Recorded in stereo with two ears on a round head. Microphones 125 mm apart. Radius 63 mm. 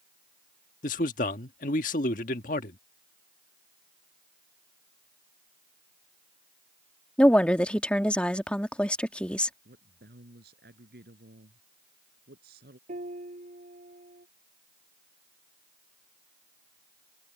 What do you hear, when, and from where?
0.8 s a man speaking: 65° left (ahead or behind)
7.2 s a woman speaking: 10° left (ahead or behind)
9.7 s a man speaking: 85° right
12.9 s a piano: 60° right (ahead or behind)